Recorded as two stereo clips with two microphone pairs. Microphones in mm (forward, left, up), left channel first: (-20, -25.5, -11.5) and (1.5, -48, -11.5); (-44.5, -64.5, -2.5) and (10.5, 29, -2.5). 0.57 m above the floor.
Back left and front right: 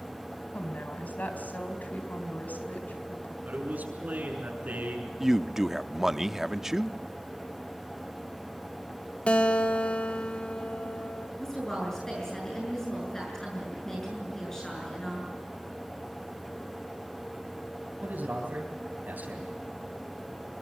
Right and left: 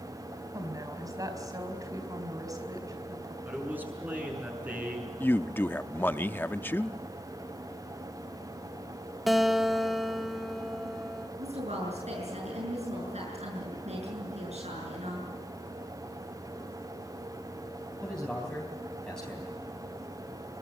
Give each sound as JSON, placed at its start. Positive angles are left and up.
{"t": 0.5, "sound": "a woman speaking", "azimuth_deg": 115, "distance_m": 4.5}
{"t": 3.4, "sound": "a man speaking", "azimuth_deg": -15, "distance_m": 6.5}
{"t": 5.2, "sound": "a man speaking", "azimuth_deg": -90, "distance_m": 0.6}
{"t": 9.3, "sound": "a guitar", "azimuth_deg": 150, "distance_m": 1.2}
{"t": 11.4, "sound": "a woman speaking", "azimuth_deg": 60, "distance_m": 7.0}
{"t": 18.0, "sound": "a man speaking", "azimuth_deg": -35, "distance_m": 3.5}